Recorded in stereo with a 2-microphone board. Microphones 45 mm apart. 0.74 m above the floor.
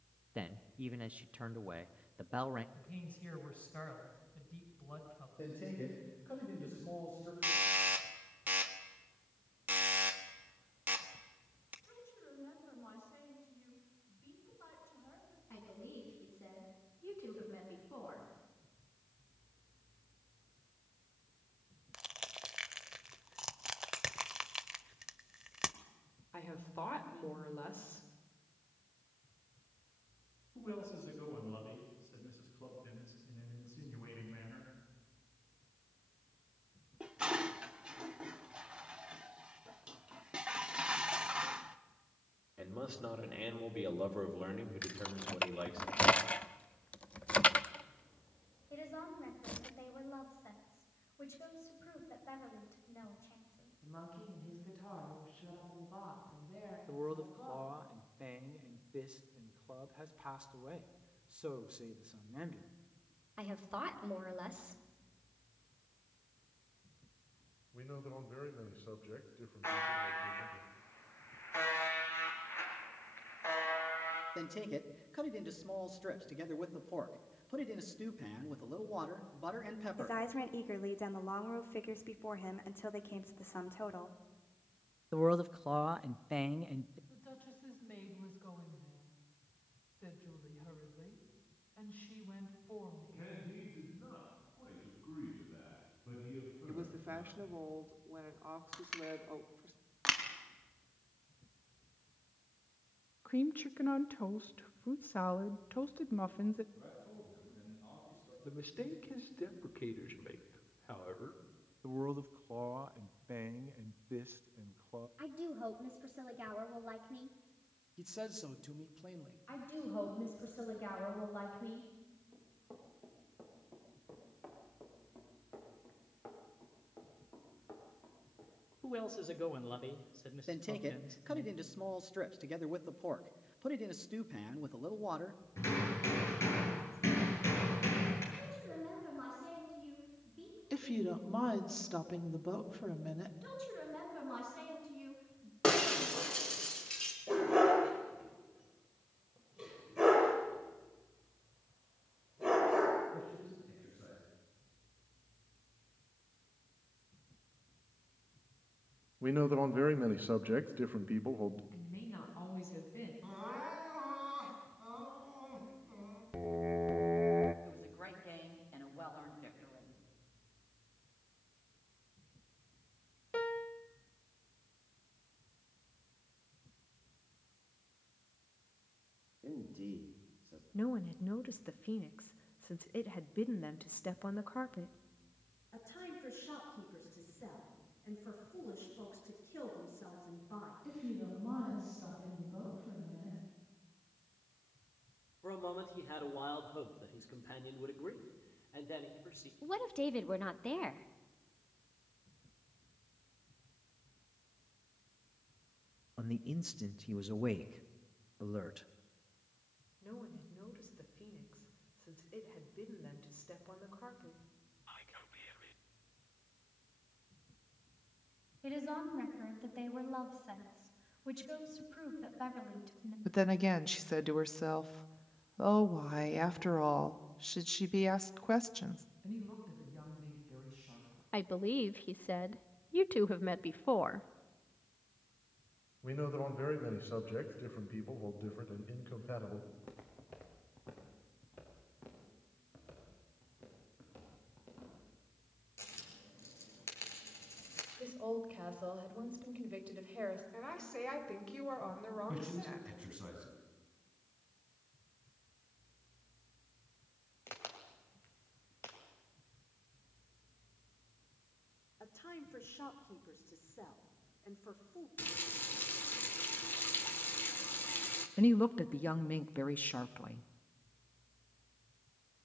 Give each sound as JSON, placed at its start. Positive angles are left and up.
{"t": 0.3, "sound": "a man speaking", "side_deg": -30, "distance_m": 0.8}
{"t": 2.8, "sound": "a man speaking", "side_deg": 30, "distance_m": 5.0}
{"t": 5.4, "sound": "a man speaking", "side_deg": 45, "distance_m": 5.0}
{"t": 7.4, "sound": "a doorbell", "side_deg": -35, "distance_m": 1.7}
{"t": 11.8, "sound": "a woman speaking", "side_deg": 65, "distance_m": 8.5}
{"t": 15.5, "sound": "a woman speaking", "side_deg": 70, "distance_m": 8.5}
{"t": 21.9, "sound": "crushing", "side_deg": -15, "distance_m": 0.7}
{"t": 26.3, "sound": "a woman speaking", "side_deg": 45, "distance_m": 3.5}
{"t": 30.6, "sound": "a man speaking", "side_deg": 80, "distance_m": 9.5}
{"t": 37.0, "sound": "dishes clattering", "side_deg": -20, "distance_m": 0.8}
{"t": 42.6, "sound": "a man speaking", "side_deg": -15, "distance_m": 3.0}
{"t": 44.8, "sound": "keys jangling", "side_deg": 30, "distance_m": 0.6}
{"t": 48.7, "sound": "a woman speaking", "side_deg": 75, "distance_m": 4.0}
{"t": 53.8, "sound": "a woman speaking", "side_deg": 20, "distance_m": 8.0}
{"t": 56.9, "sound": "a man speaking", "side_deg": -25, "distance_m": 1.5}
{"t": 63.4, "sound": "a woman speaking", "side_deg": -25, "distance_m": 2.5}
{"t": 67.7, "sound": "a man speaking", "side_deg": 35, "distance_m": 2.5}
{"t": 69.6, "sound": "a buzzer", "side_deg": 65, "distance_m": 4.0}
{"t": 74.3, "sound": "a man speaking", "side_deg": 5, "distance_m": 1.8}
{"t": 80.0, "sound": "a woman speaking", "side_deg": 60, "distance_m": 1.7}
{"t": 85.1, "sound": "a man speaking", "side_deg": -10, "distance_m": 0.5}
{"t": 87.1, "sound": "a woman speaking", "side_deg": 35, "distance_m": 4.5}
{"t": 93.1, "sound": "a man speaking", "side_deg": 75, "distance_m": 7.5}
{"t": 96.7, "sound": "a woman speaking", "side_deg": -45, "distance_m": 1.8}
{"t": 98.7, "sound": "crushing", "side_deg": 10, "distance_m": 2.0}
{"t": 103.2, "sound": "a woman speaking", "side_deg": 45, "distance_m": 0.9}
{"t": 106.7, "sound": "a man speaking", "side_deg": 85, "distance_m": 7.0}
{"t": 108.4, "sound": "a man speaking", "side_deg": 40, "distance_m": 2.5}
{"t": 111.8, "sound": "a man speaking", "side_deg": -55, "distance_m": 0.7}
{"t": 115.2, "sound": "a woman speaking", "side_deg": -40, "distance_m": 1.6}
{"t": 118.0, "sound": "a man speaking", "side_deg": -10, "distance_m": 1.5}
{"t": 119.5, "sound": "a woman speaking", "side_deg": 50, "distance_m": 4.5}
{"t": 122.3, "sound": "running footsteps", "side_deg": 5, "distance_m": 6.5}
{"t": 128.8, "sound": "a man speaking", "side_deg": 20, "distance_m": 2.0}
{"t": 130.5, "sound": "a man speaking", "side_deg": -10, "distance_m": 1.1}
{"t": 135.6, "sound": "hammering", "side_deg": 85, "distance_m": 7.5}
{"t": 138.3, "sound": "a woman speaking", "side_deg": 0, "distance_m": 7.5}
{"t": 140.7, "sound": "a woman speaking", "side_deg": 10, "distance_m": 2.0}
{"t": 143.4, "sound": "a woman speaking", "side_deg": 10, "distance_m": 7.0}
{"t": 145.6, "sound": "breaking glass", "side_deg": 15, "distance_m": 4.0}
{"t": 147.3, "sound": "a dog barking", "side_deg": -10, "distance_m": 8.0}
{"t": 153.1, "sound": "a man speaking", "side_deg": 35, "distance_m": 6.5}
{"t": 159.2, "sound": "a man speaking", "side_deg": -40, "distance_m": 1.2}
{"t": 161.7, "sound": "a woman speaking", "side_deg": 85, "distance_m": 5.5}
{"t": 163.2, "sound": "crying", "side_deg": -15, "distance_m": 8.0}
{"t": 166.3, "sound": "singing", "side_deg": -20, "distance_m": 1.3}
{"t": 167.6, "sound": "a woman speaking", "side_deg": 45, "distance_m": 5.5}
{"t": 173.3, "sound": "a piano", "side_deg": 30, "distance_m": 0.8}
{"t": 179.4, "sound": "a man speaking", "side_deg": -35, "distance_m": 1.8}
{"t": 180.7, "sound": "a woman speaking", "side_deg": 40, "distance_m": 0.8}
{"t": 185.7, "sound": "a woman speaking", "side_deg": 80, "distance_m": 9.5}
{"t": 190.8, "sound": "a woman speaking", "side_deg": 5, "distance_m": 8.5}
{"t": 195.4, "sound": "a man speaking", "side_deg": 70, "distance_m": 3.0}
{"t": 199.6, "sound": "a woman speaking", "side_deg": 20, "distance_m": 0.9}
{"t": 206.2, "sound": "a man speaking", "side_deg": -10, "distance_m": 0.9}
{"t": 210.0, "sound": "a woman speaking", "side_deg": 35, "distance_m": 3.5}
{"t": 214.9, "sound": "whispering", "side_deg": 45, "distance_m": 0.9}
{"t": 218.6, "sound": "a woman speaking", "side_deg": 5, "distance_m": 4.0}
{"t": 223.2, "sound": "a woman speaking", "side_deg": 10, "distance_m": 0.8}
{"t": 229.2, "sound": "a woman speaking", "side_deg": 5, "distance_m": 5.0}
{"t": 231.3, "sound": "a woman speaking", "side_deg": 40, "distance_m": 0.6}
{"t": 236.0, "sound": "a man speaking", "side_deg": 55, "distance_m": 3.0}
{"t": 239.7, "sound": "footsteps", "side_deg": 25, "distance_m": 3.5}
{"t": 245.8, "sound": "a dropped coin", "side_deg": 85, "distance_m": 3.5}
{"t": 248.0, "sound": "a woman speaking", "side_deg": -30, "distance_m": 3.0}
{"t": 250.5, "sound": "a woman speaking", "side_deg": 15, "distance_m": 3.5}
{"t": 252.3, "sound": "a man speaking", "side_deg": -20, "distance_m": 5.0}
{"t": 257.5, "sound": "a crack", "side_deg": 60, "distance_m": 2.5}
{"t": 262.0, "sound": "a woman speaking", "side_deg": 65, "distance_m": 2.5}
{"t": 265.2, "sound": "a running tap", "side_deg": 45, "distance_m": 1.4}
{"t": 268.4, "sound": "a woman speaking", "side_deg": 40, "distance_m": 0.9}